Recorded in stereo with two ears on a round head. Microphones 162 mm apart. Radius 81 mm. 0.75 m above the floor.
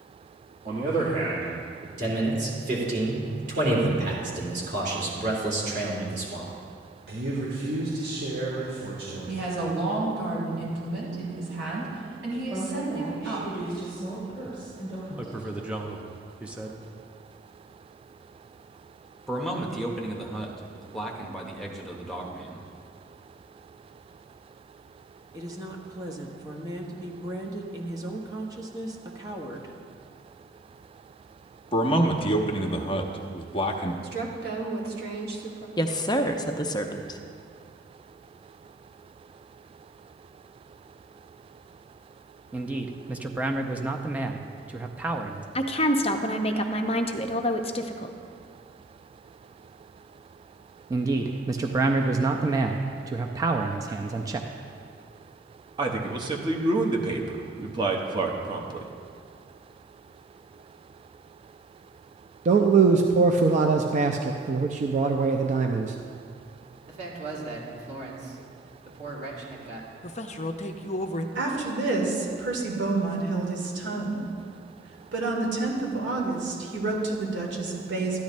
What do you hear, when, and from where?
0.7 s a man speaking: 40° right (ahead or behind), 1.3 m; by 1.9 s 50° right (ahead or behind), 3 m
2.0 s a man speaking: 50° right (ahead or behind), 2.5 m
7.1 s a man speaking: 60° right (ahead or behind), 1.6 m
9.3 s a woman speaking: 80° right, 4.5 m
12.5 s a woman speaking: 30° right (ahead or behind), 2.5 m
15.2 s a man speaking: 5° right (ahead or behind), 0.9 m
19.3 s a man speaking: centre (ahead or behind), 1.0 m
25.3 s a woman speaking: 20° right (ahead or behind), 1.2 m
31.7 s a man speaking: 35° left (ahead or behind), 0.9 m
34.0 s a woman speaking: 60° right (ahead or behind), 2 m
35.8 s a woman speaking: 25° left (ahead or behind), 0.6 m
42.5 s a man speaking: 10° right (ahead or behind), 0.6 m
45.5 s a woman speaking: 35° left (ahead or behind), 0.6 m
50.9 s a man speaking: 20° right (ahead or behind), 0.5 m
55.8 s a man speaking: 25° right (ahead or behind), 1.0 m
62.5 s a man speaking: 45° right (ahead or behind), 0.5 m
66.9 s a man speaking: 40° right (ahead or behind), 2 m
70.0 s a man speaking: 40° left (ahead or behind), 0.5 m
71.3 s a woman speaking: 80° right, 2 m